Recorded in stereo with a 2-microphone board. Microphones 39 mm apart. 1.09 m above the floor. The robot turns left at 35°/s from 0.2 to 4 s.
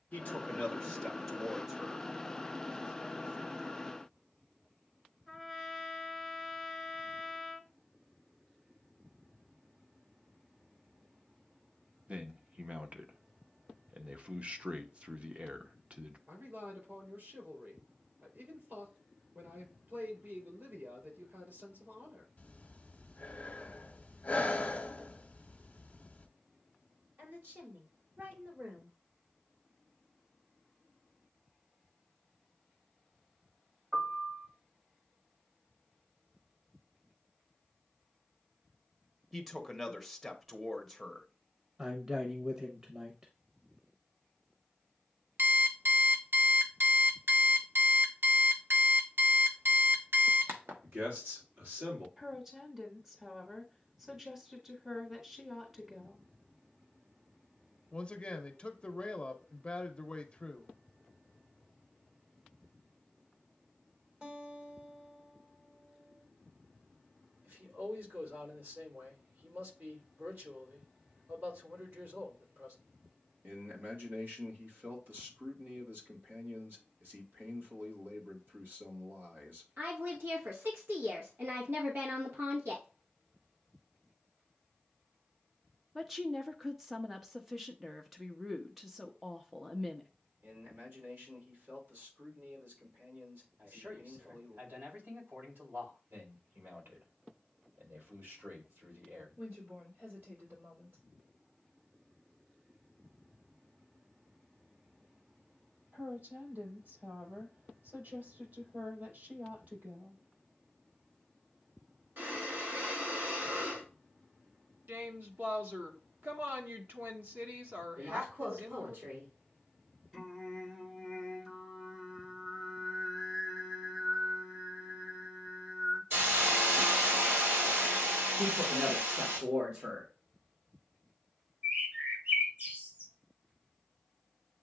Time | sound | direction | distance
0.1 | a man speaking | 45° left | 1.7 m
5.3 | a trumpet | 10° right (ahead or behind) | 1.9 m
12.1 | a man speaking | 30° right (ahead or behind) | 0.7 m
16.3 | a man speaking | 60° right (ahead or behind) | 3.5 m
22.4 | breathing | 35° left (ahead or behind) | 0.9 m
27.2 | a woman speaking | 90° right | 3.5 m
33.9 | a piano | 10° right (ahead or behind) | 1.4 m
39.3 | a man speaking | centre (ahead or behind) | 1.1 m
41.8 | a man speaking | 30° right (ahead or behind) | 0.8 m
45.4 | an alarm clock | 75° right (ahead or behind) | 0.9 m
50.8 | a man speaking | 85° right | 2.5 m
52.2 | a woman speaking | 10° right (ahead or behind) | 1.7 m
57.9 | a man speaking | 30° left (ahead or behind) | 0.6 m
64.2 | a guitar | 25° right (ahead or behind) | 1.7 m
67.4 | a man speaking | 80° right | 3 m
73.4 | a man speaking | 60° right (ahead or behind) | 1.8 m
79.8 | a woman speaking | 75° right (ahead or behind) | 1.1 m
86.0 | a woman speaking | 5° right (ahead or behind) | 0.6 m
90.4 | a man speaking | 80° right | 4 m
93.6 | a man speaking | 75° right (ahead or behind) | 3 m
96.1 | a man speaking | 80° right | 3.5 m
99.4 | a woman speaking | 85° right | 3 m
105.9 | a woman speaking | 60° right (ahead or behind) | 4 m
112.2 | breathing | 70° right (ahead or behind) | 3 m
114.9 | a woman speaking | 55° right (ahead or behind) | 1.2 m
118.0 | a woman speaking | 75° right (ahead or behind) | 2.5 m
120.1 | singing | 15° right (ahead or behind) | 1.6 m
126.1 | a hiss | 90° right | 3.5 m
128.4 | a man speaking | 70° right (ahead or behind) | 1.6 m
131.6 | a bird | 65° right (ahead or behind) | 2.5 m